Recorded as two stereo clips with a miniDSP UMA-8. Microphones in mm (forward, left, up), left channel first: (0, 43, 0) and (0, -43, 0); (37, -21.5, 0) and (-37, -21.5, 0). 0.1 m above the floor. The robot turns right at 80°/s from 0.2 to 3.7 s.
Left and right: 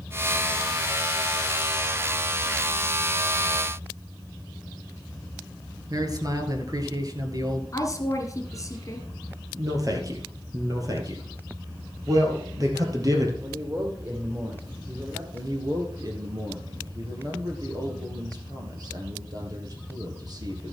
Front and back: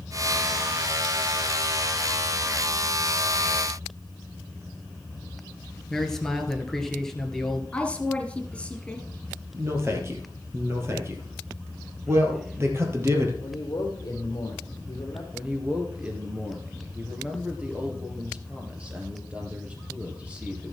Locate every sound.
5.9 s a man speaking: 80° right, 1.7 m
7.7 s a woman speaking: 70° left, 2.0 m
9.5 s a man speaking: 130° right, 2.5 m
13.4 s a man speaking: 40° right, 3 m
15.3 s a man speaking: 110° right, 2.5 m